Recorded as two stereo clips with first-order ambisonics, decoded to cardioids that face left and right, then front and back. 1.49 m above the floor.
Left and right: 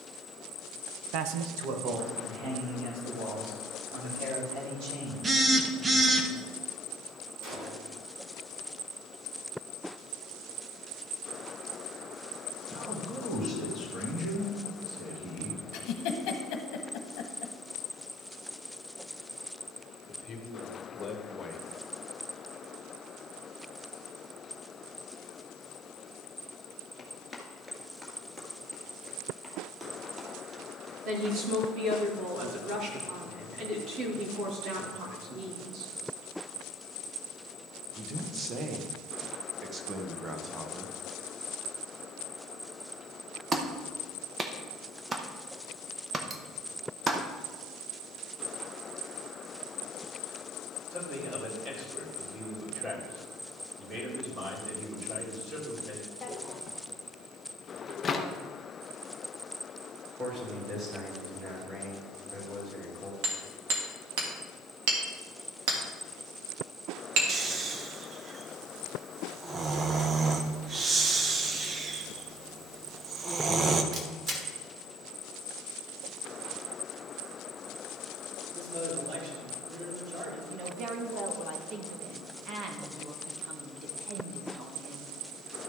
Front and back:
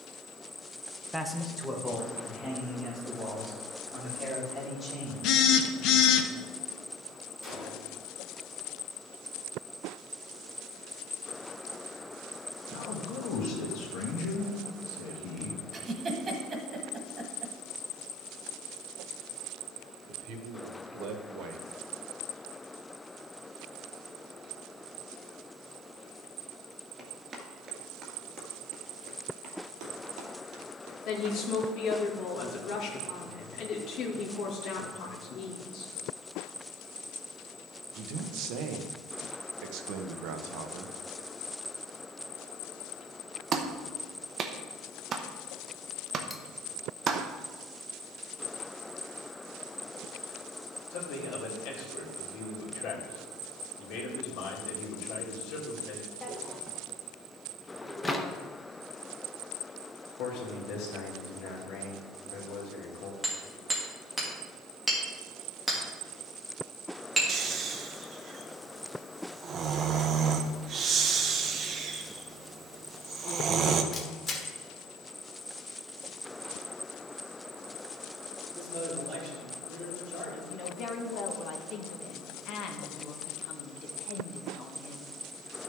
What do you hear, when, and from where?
1.1 s a man speaking: 90° right, 0.6 m; by 5.1 s 75° right, 6 m
5.2 s a phone buzzing: 15° right, 0.8 m
7.4 s a gunshot: 75° right, 4.5 m
12.7 s a man speaking: 15° right, 2 m
15.7 s a giggle: 115° left, 1.1 m
20.1 s a man speaking: 155° left, 1.2 m
27.0 s running footsteps: straight behind, 1.5 m; by 32.0 s 160° right, 3.5 m
31.1 s a woman speaking: 45° right, 2 m
37.9 s a man speaking: 155° right, 1.0 m
43.5 s a clap: 150° right, 0.7 m
46.3 s cutlery clinking: 70° right, 0.6 m
50.9 s a man speaking: 20° right, 2.5 m
56.2 s a drawer: 65° left, 0.7 m
60.2 s a man speaking: 20° right, 2.5 m
63.2 s hammering: 95° right, 1.9 m
67.3 s snoring: 140° right, 0.6 m
73.9 s a camera shutter: 50° right, 1.4 m
78.5 s a man speaking: 115° right, 4.5 m
80.5 s a woman speaking: 45° right, 1.4 m